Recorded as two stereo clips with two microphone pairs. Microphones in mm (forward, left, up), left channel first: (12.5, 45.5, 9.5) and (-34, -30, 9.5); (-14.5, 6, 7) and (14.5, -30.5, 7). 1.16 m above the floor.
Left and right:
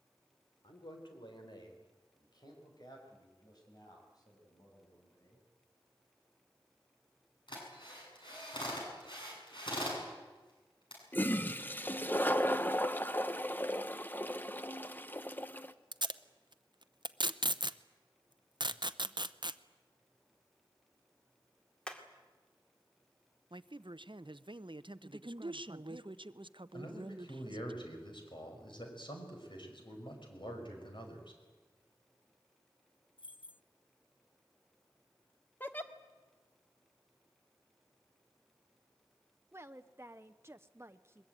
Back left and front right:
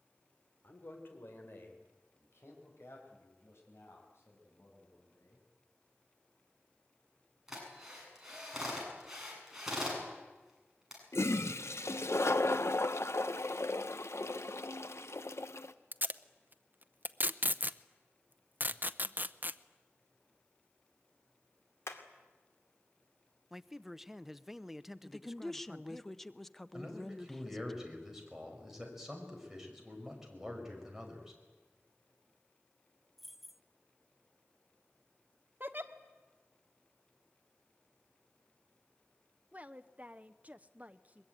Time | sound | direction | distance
0.6 | a man speaking | 85° left | 3.5 m
7.5 | a drill | 30° left | 7.5 m
11.1 | a toilet flushing | 125° left | 0.8 m
15.9 | tape being pulled | 95° right | 0.7 m
21.9 | hammering | 140° left | 2 m
23.5 | a man speaking | 130° right | 0.6 m
25.0 | a woman speaking | 145° right | 0.7 m
26.7 | a man speaking | 30° left | 5.5 m
33.2 | keys jangling | 40° left | 0.5 m
35.6 | a giggle | 10° right | 1.3 m
39.5 | a woman speaking | 80° right | 0.7 m